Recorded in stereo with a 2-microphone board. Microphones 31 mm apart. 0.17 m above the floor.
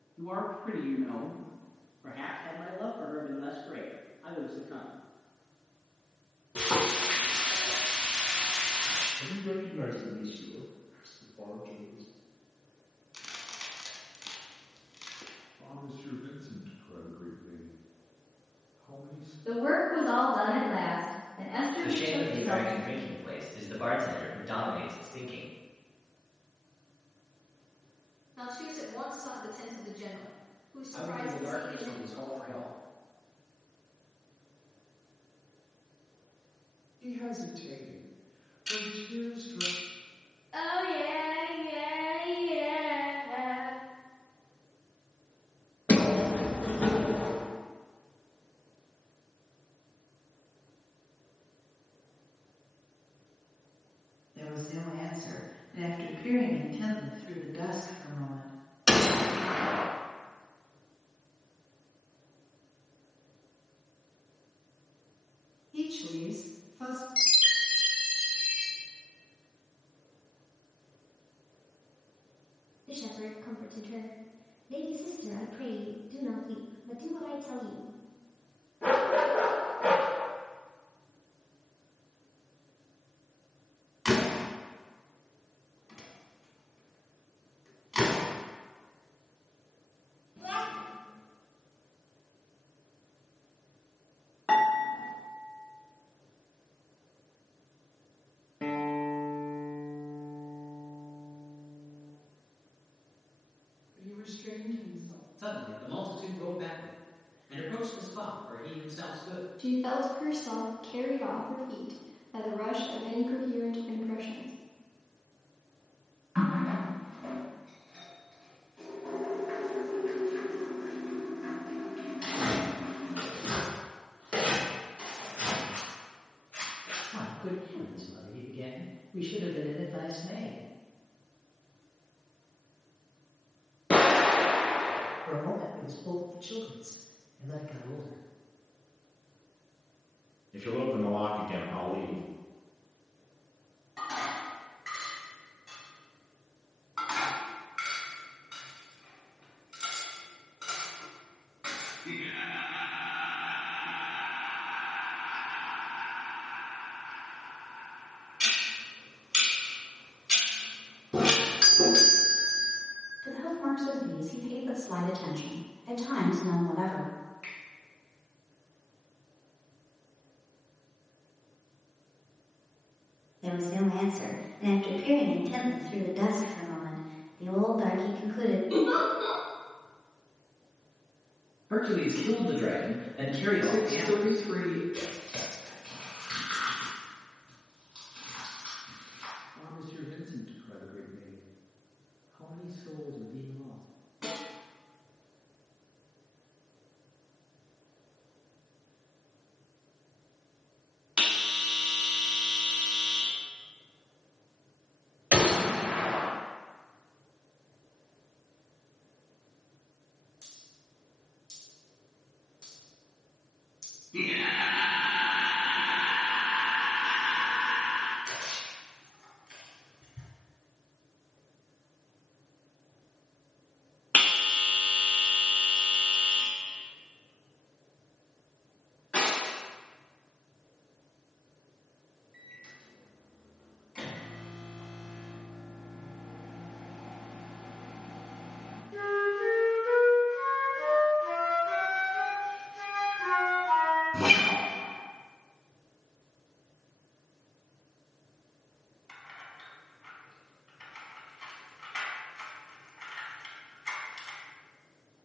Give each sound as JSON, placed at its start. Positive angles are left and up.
{"t": 0.2, "sound": "a woman speaking", "side_deg": 25, "distance_m": 1.2}
{"t": 2.0, "sound": "a man speaking", "side_deg": 0, "distance_m": 1.2}
{"t": 6.5, "sound": "frying", "side_deg": 45, "distance_m": 1.9}
{"t": 9.2, "sound": "a man speaking", "side_deg": 35, "distance_m": 1.6}
{"t": 13.1, "sound": "a crack", "side_deg": 5, "distance_m": 0.5}
{"t": 15.6, "sound": "a man speaking", "side_deg": -5, "distance_m": 1.3}
{"t": 19.4, "sound": "a woman speaking", "side_deg": 25, "distance_m": 1.5}
{"t": 21.8, "sound": "a man speaking", "side_deg": 25, "distance_m": 1.4}
{"t": 28.4, "sound": "a woman speaking", "side_deg": -20, "distance_m": 1.7}
{"t": 30.9, "sound": "a man speaking", "side_deg": 40, "distance_m": 1.4}
{"t": 37.0, "sound": "a woman speaking", "side_deg": 15, "distance_m": 1.5}
{"t": 38.7, "sound": "ticking", "side_deg": 15, "distance_m": 0.5}
{"t": 40.5, "sound": "singing", "side_deg": 35, "distance_m": 1.6}
{"t": 45.9, "sound": "a sliding door", "side_deg": 60, "distance_m": 0.6}
{"t": 54.4, "sound": "a woman speaking", "side_deg": 35, "distance_m": 1.9}
{"t": 58.9, "sound": "a gunshot", "side_deg": 10, "distance_m": 0.7}
{"t": 65.7, "sound": "a woman speaking", "side_deg": 0, "distance_m": 1.4}
{"t": 67.2, "sound": "a chime", "side_deg": -55, "distance_m": 0.9}
{"t": 72.9, "sound": "a woman speaking", "side_deg": -35, "distance_m": 1.3}
{"t": 78.8, "sound": "a dog barking", "side_deg": 40, "distance_m": 1.3}
{"t": 84.0, "sound": "a door slam", "side_deg": 0, "distance_m": 1.2}
{"t": 90.4, "sound": "a child speaking", "side_deg": -35, "distance_m": 0.9}
{"t": 94.5, "sound": "dishes clattering", "side_deg": 35, "distance_m": 1.2}
{"t": 98.6, "sound": "a guitar", "side_deg": 45, "distance_m": 0.6}
{"t": 104.0, "sound": "a woman speaking", "side_deg": 20, "distance_m": 1.5}
{"t": 105.4, "sound": "a man speaking", "side_deg": 30, "distance_m": 2.0}
{"t": 109.6, "sound": "a woman speaking", "side_deg": 20, "distance_m": 1.0}
{"t": 116.3, "sound": "a running tap", "side_deg": -20, "distance_m": 1.0}
{"t": 122.2, "sound": "tearing paper", "side_deg": 50, "distance_m": 1.8}
{"t": 125.7, "sound": "a zipper", "side_deg": 65, "distance_m": 1.2}
{"t": 127.1, "sound": "a man speaking", "side_deg": -15, "distance_m": 1.1}
{"t": 133.9, "sound": "an explosion", "side_deg": 40, "distance_m": 1.6}
{"t": 135.3, "sound": "a man speaking", "side_deg": 20, "distance_m": 1.4}
{"t": 140.5, "sound": "a man speaking", "side_deg": 10, "distance_m": 1.8}
{"t": 144.0, "sound": "dishes clattering", "side_deg": 10, "distance_m": 2.0}
{"t": 147.0, "sound": "dishes clattering", "side_deg": -25, "distance_m": 0.9}
{"t": 152.0, "sound": "laughter", "side_deg": 30, "distance_m": 1.1}
{"t": 158.4, "sound": "ticking", "side_deg": -5, "distance_m": 1.2}
{"t": 161.1, "sound": "a doorbell", "side_deg": -20, "distance_m": 1.5}
{"t": 163.2, "sound": "a woman speaking", "side_deg": 10, "distance_m": 1.7}
{"t": 167.4, "sound": "a finger snap", "side_deg": 40, "distance_m": 1.2}
{"t": 173.4, "sound": "a woman speaking", "side_deg": 15, "distance_m": 1.9}
{"t": 178.7, "sound": "a giggle", "side_deg": 5, "distance_m": 1.4}
{"t": 181.7, "sound": "a man speaking", "side_deg": 35, "distance_m": 1.4}
{"t": 183.6, "sound": "a woman speaking", "side_deg": 20, "distance_m": 1.3}
{"t": 184.9, "sound": "tearing paper", "side_deg": 35, "distance_m": 2.0}
{"t": 189.6, "sound": "a man speaking", "side_deg": 20, "distance_m": 2.0}
{"t": 194.2, "sound": "a snare drum", "side_deg": -10, "distance_m": 1.2}
{"t": 201.2, "sound": "a bell", "side_deg": -30, "distance_m": 1.1}
{"t": 205.3, "sound": "a gunshot", "side_deg": -60, "distance_m": 0.8}
{"t": 210.4, "sound": "a dropped coin", "side_deg": 30, "distance_m": 1.9}
{"t": 214.1, "sound": "laughter", "side_deg": 20, "distance_m": 1.0}
{"t": 218.2, "sound": "a splash", "side_deg": -25, "distance_m": 1.4}
{"t": 224.1, "sound": "a bell", "side_deg": 50, "distance_m": 0.8}
{"t": 229.1, "sound": "breaking glass", "side_deg": 50, "distance_m": 1.2}
{"t": 232.3, "sound": "a microwave", "side_deg": 30, "distance_m": 1.1}
{"t": 238.9, "sound": "a flute", "side_deg": 5, "distance_m": 1.2}
{"t": 244.1, "sound": "a guitar", "side_deg": 5, "distance_m": 0.5}
{"t": 249.1, "sound": "keys jangling", "side_deg": 20, "distance_m": 0.7}